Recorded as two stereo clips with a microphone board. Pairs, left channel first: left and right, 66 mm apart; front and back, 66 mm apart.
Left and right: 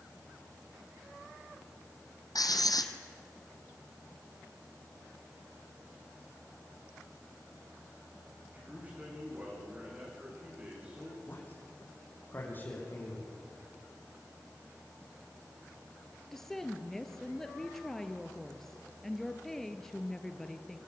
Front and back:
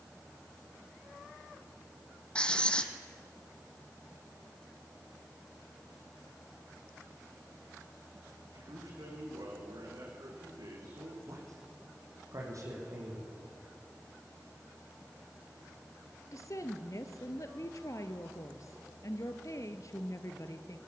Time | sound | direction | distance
2.4 | writing | 75° left | 1.6 m
8.5 | a man speaking | 155° right | 6.5 m
11.3 | a man speaking | 150° left | 6 m
16.3 | a woman speaking | 5° left | 1.8 m